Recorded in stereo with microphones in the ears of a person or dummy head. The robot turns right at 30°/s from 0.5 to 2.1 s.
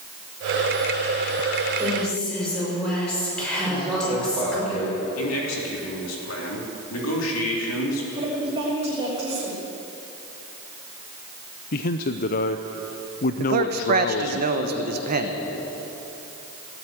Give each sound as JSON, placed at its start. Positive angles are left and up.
{"t": 1.8, "sound": "a woman speaking", "side_deg": -5, "distance_m": 6.5}
{"t": 3.6, "sound": "a man speaking", "side_deg": 0, "distance_m": 5.5}
{"t": 5.2, "sound": "a man speaking", "side_deg": 90, "distance_m": 3.5}
{"t": 8.1, "sound": "a woman speaking", "side_deg": -25, "distance_m": 3.5}
{"t": 11.7, "sound": "a man speaking", "side_deg": 45, "distance_m": 0.6}
{"t": 13.4, "sound": "a man speaking", "side_deg": -45, "distance_m": 1.1}